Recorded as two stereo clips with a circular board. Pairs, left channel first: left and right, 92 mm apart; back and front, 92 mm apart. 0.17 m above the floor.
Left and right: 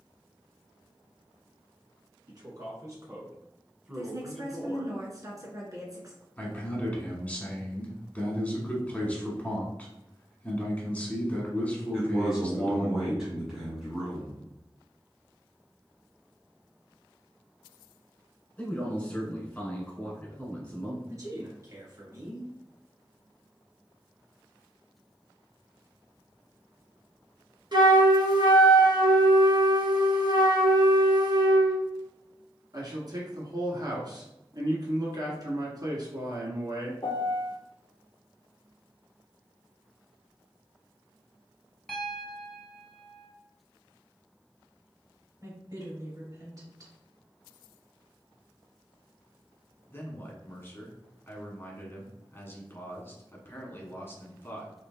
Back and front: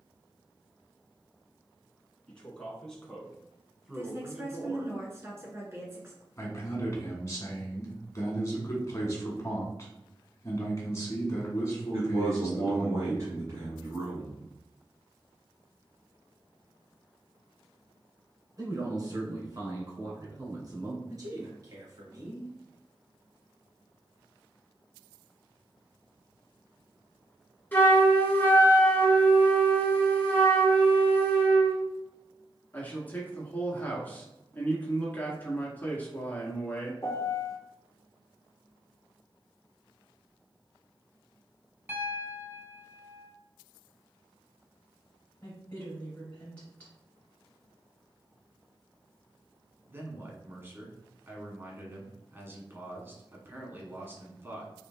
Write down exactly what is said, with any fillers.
He took off his coat. There's an express from the north, stops at Rugby at six. I patted him, saying, "That is a good place for Pont, and I can see that wistful gaze." It was a long way to the Thames room. They would almost certainly find cooperative elements among them. But you didn't care for me. I shall take the whole house, and you can look after my place while I am away. I bitterly repented. Then what, Mercer? I reminded him as he paused, apparently lost in thought.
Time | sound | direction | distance
2.3 | a man speaking | 105° right | 1.5 m
3.9 | a woman speaking | 50° right | 1.9 m
6.4 | a man speaking | 155° left | 1.3 m
11.9 | a man speaking | 10° right | 1.7 m
18.6 | a man speaking | 20° left | 2 m
21.1 | a man speaking | 40° right | 2 m
27.7 | a flute | 115° right | 1.2 m
32.7 | a man speaking | 115° right | 1.7 m
37.0 | a piano | 120° left | 0.9 m
41.9 | a piano | 10° left | 1.0 m
45.4 | a woman speaking | 115° right | 2 m
49.9 | a man speaking | 45° left | 1.2 m